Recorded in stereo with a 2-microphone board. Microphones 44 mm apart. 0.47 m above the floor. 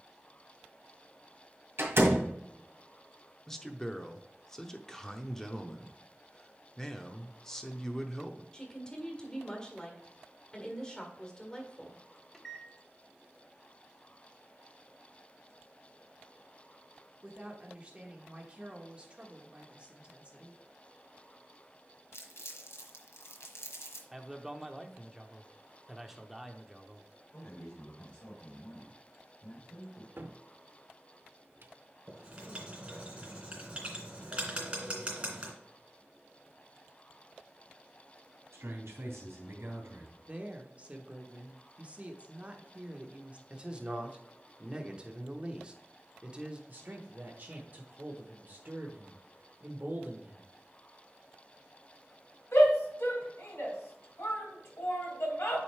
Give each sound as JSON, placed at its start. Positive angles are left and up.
{"t": 1.8, "sound": "a door slam", "side_deg": -65, "distance_m": 2.0}
{"t": 3.5, "sound": "a man speaking", "side_deg": 10, "distance_m": 0.7}
{"t": 8.5, "sound": "a woman speaking", "side_deg": 20, "distance_m": 1.6}
{"t": 12.3, "sound": "a microwave", "side_deg": 5, "distance_m": 1.0}
{"t": 17.2, "sound": "a woman speaking", "side_deg": -25, "distance_m": 1.1}
{"t": 22.1, "sound": "crumpling", "side_deg": 85, "distance_m": 1.2}
{"t": 24.1, "sound": "a man speaking", "side_deg": -5, "distance_m": 0.7}
{"t": 27.3, "sound": "a man speaking", "side_deg": 45, "distance_m": 2.0}
{"t": 30.2, "sound": "a cupboard door", "side_deg": -55, "distance_m": 0.6}
{"t": 32.1, "sound": "writing", "side_deg": -30, "distance_m": 2.5}
{"t": 38.5, "sound": "a man speaking", "side_deg": -75, "distance_m": 3.0}
{"t": 40.3, "sound": "a woman speaking", "side_deg": -30, "distance_m": 0.9}
{"t": 43.5, "sound": "a man speaking", "side_deg": -25, "distance_m": 0.9}
{"t": 46.7, "sound": "a man speaking", "side_deg": -45, "distance_m": 1.0}
{"t": 52.5, "sound": "a shout", "side_deg": 75, "distance_m": 3.0}